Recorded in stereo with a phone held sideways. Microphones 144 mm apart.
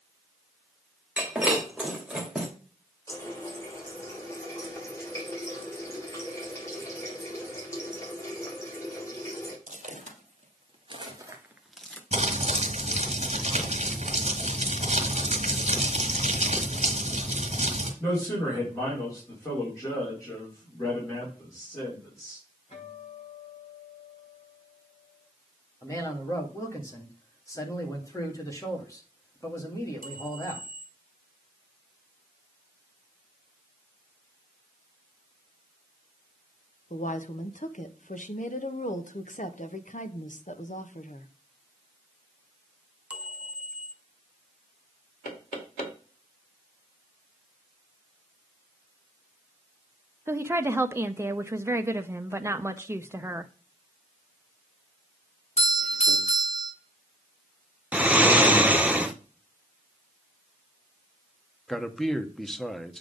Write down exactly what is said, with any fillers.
No sooner had Minos, the fellow judge of Rhadamanthus, said this. A man on the rope, Wilkinson, suddenly went through to the shoulders, but was immediately hauled out. The wise woman took it, for she made it a rule to accept every kindness that was offered her. So he tried to help Anthea, which was very good of him, but not much use to her. Got a beard besides.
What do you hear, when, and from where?
1.2 s breaking glass: 5° right (ahead or behind), 2.5 m
3.1 s a running tap: 20° left (ahead or behind), 3.5 m
9.7 s footsteps: 60° right (ahead or behind), 2.5 m; by 12.0 s 10° left (ahead or behind), 1.2 m
12.1 s crumpling: 50° right (ahead or behind), 2.5 m
18.0 s a man speaking: 20° left (ahead or behind), 4 m
22.7 s a guitar: 40° left (ahead or behind), 6 m
25.8 s a man speaking: 20° left (ahead or behind), 1.9 m
30.0 s a chime: 75° right (ahead or behind), 1.7 m
36.9 s a woman speaking: 60° left (ahead or behind), 1.0 m
43.1 s a chime: 10° right (ahead or behind), 0.6 m
45.2 s knocking: 55° left (ahead or behind), 2.5 m
50.3 s a woman speaking: 15° right (ahead or behind), 0.6 m
55.6 s a doorbell: 50° left (ahead or behind), 2 m
57.9 s snoring: 10° right (ahead or behind), 0.8 m
61.7 s a man speaking: 5° left (ahead or behind), 0.8 m